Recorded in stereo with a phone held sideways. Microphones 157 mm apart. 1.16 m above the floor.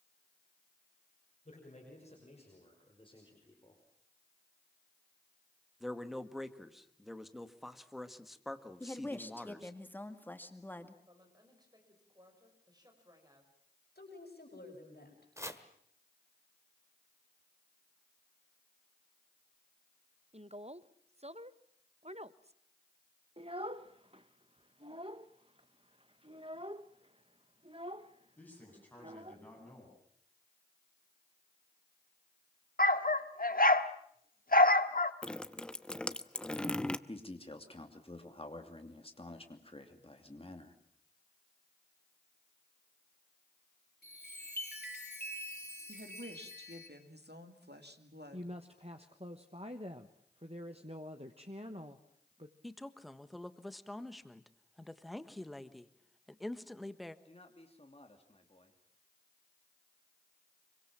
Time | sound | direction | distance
1.4 | a man speaking | 45° left (ahead or behind) | 6.5 m
5.8 | a man speaking | centre (ahead or behind) | 1.5 m
8.8 | a woman speaking | 10° left (ahead or behind) | 2 m
11.1 | a woman speaking | 25° right (ahead or behind) | 6 m
13.9 | a woman speaking | 70° left (ahead or behind) | 6 m
15.4 | chopping | 15° right (ahead or behind) | 1.5 m
20.3 | a woman speaking | 40° right (ahead or behind) | 0.8 m
23.4 | a child speaking | 35° right (ahead or behind) | 0.7 m
28.4 | a man speaking | 10° left (ahead or behind) | 9.5 m
32.8 | a dog barking | 60° left (ahead or behind) | 1.0 m
35.2 | dripping | 5° left (ahead or behind) | 0.8 m
37.1 | a man speaking | 35° left (ahead or behind) | 2.5 m
44.0 | a chime | 75° left (ahead or behind) | 6 m
45.9 | a woman speaking | 80° right | 2.5 m
48.3 | a woman speaking | 35° right (ahead or behind) | 1.2 m
52.6 | a woman speaking | centre (ahead or behind) | 1.4 m
57.2 | a man speaking | 35° left (ahead or behind) | 2.5 m